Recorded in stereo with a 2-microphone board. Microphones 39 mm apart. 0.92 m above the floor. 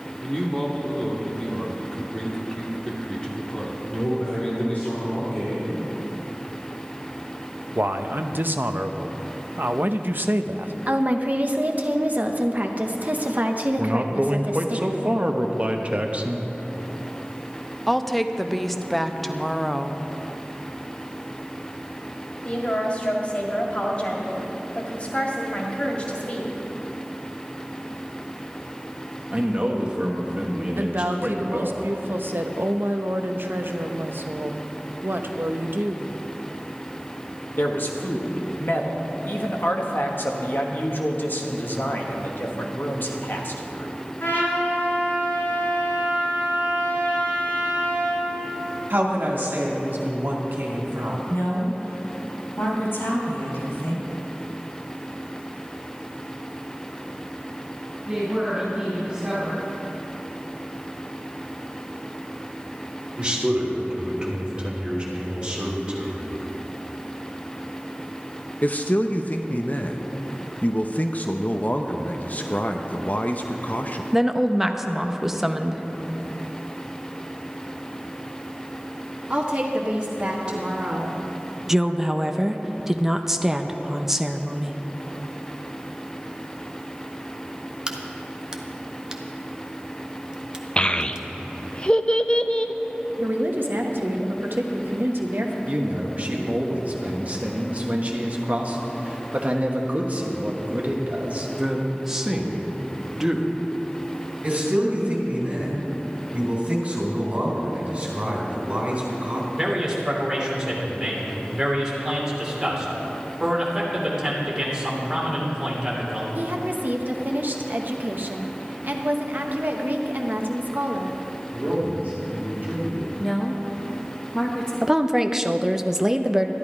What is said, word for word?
Can you mow the road in New York to bring victory to the park? No, but I mean, then we start wrong. Why, I'm dishonorable. Ah, why did you say that? All my previously obtained results in practice testify to the We're correctness of this statement. We're not going quite so far, replied Jackson. I'll take the beast back tomorrow. Theodora stroked Saber apologetically, but could scarcely find courage to speak. I know the firm of Finley and Bounty, the most beautiful, said, "O my lord and treasure of my soul, what will you do?" There was food, metal, even artifacts of the unusual distant design in the different rooms he passed through. How could I say it was in one came from? No. Margaret's happy, do you think? They were indeed discovered. We stood it under the tomb of ten years of penal servitude. If still you think me mad, you will think so no longer when I describe the wise precaution. Then old Maximoff was summoned. I'll take the beast back tomorrow. Job, however, did not stand upon ceremony. Your religious attitude of a particular community, therefore. You know, she always brings things when she is cross, but I never could see what good it does. Then sing, do. If still you think me mad, you will think so no longer when I describe the wise precaution. Various preparations had been made, various plans discussed, for an effective attempt against some prominent point on the Gulf. He had received a finished education, and was an accurate Greek and Latin scholar. No. Margaret's... Upon Frank's shoulders was laid the burden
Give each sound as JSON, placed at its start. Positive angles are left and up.
{"t": 0.2, "sound": "a man speaking", "side_deg": 20, "distance_m": 2.0}
{"t": 3.9, "sound": "a man speaking", "side_deg": 50, "distance_m": 2.5}
{"t": 7.8, "sound": "a man speaking", "side_deg": -55, "distance_m": 0.6}
{"t": 10.9, "sound": "a woman speaking", "side_deg": -45, "distance_m": 0.9}
{"t": 13.8, "sound": "a man speaking", "side_deg": -35, "distance_m": 0.9}
{"t": 17.9, "sound": "a woman speaking", "side_deg": 5, "distance_m": 0.6}
{"t": 22.4, "sound": "a woman speaking", "side_deg": 35, "distance_m": 1.8}
{"t": 29.3, "sound": "a man speaking", "side_deg": -25, "distance_m": 1.5}
{"t": 30.8, "sound": "a woman speaking", "side_deg": -60, "distance_m": 0.7}
{"t": 37.6, "sound": "a man speaking", "side_deg": 60, "distance_m": 1.3}
{"t": 44.2, "sound": "a trumpet", "side_deg": 70, "distance_m": 4.5}
{"t": 48.9, "sound": "a woman speaking", "side_deg": -65, "distance_m": 2.0}
{"t": 51.3, "sound": "a woman speaking", "side_deg": 80, "distance_m": 4.5}
{"t": 58.0, "sound": "a woman speaking", "side_deg": -30, "distance_m": 4.5}
{"t": 63.2, "sound": "a man speaking", "side_deg": -25, "distance_m": 3.0}
{"t": 68.6, "sound": "a man speaking", "side_deg": 45, "distance_m": 0.6}
{"t": 74.1, "sound": "a woman speaking", "side_deg": -10, "distance_m": 0.7}
{"t": 79.3, "sound": "a woman speaking", "side_deg": -25, "distance_m": 1.4}
{"t": 81.7, "sound": "a woman speaking", "side_deg": -10, "distance_m": 0.5}
{"t": 87.9, "sound": "a crack", "side_deg": -20, "distance_m": 0.8}
{"t": 90.8, "sound": "a child speaking", "side_deg": 25, "distance_m": 0.5}
{"t": 93.2, "sound": "a woman speaking", "side_deg": -60, "distance_m": 1.2}
{"t": 95.7, "sound": "a man speaking", "side_deg": -40, "distance_m": 1.4}
{"t": 101.6, "sound": "a man speaking", "side_deg": -15, "distance_m": 1.3}
{"t": 104.4, "sound": "a man speaking", "side_deg": -35, "distance_m": 3.5}
{"t": 109.5, "sound": "a man speaking", "side_deg": -15, "distance_m": 3.0}
{"t": 116.3, "sound": "a woman speaking", "side_deg": -50, "distance_m": 1.0}
{"t": 121.5, "sound": "a man speaking", "side_deg": -30, "distance_m": 3.0}
{"t": 123.2, "sound": "a woman speaking", "side_deg": 25, "distance_m": 1.2}
{"t": 124.8, "sound": "a woman speaking", "side_deg": -15, "distance_m": 0.5}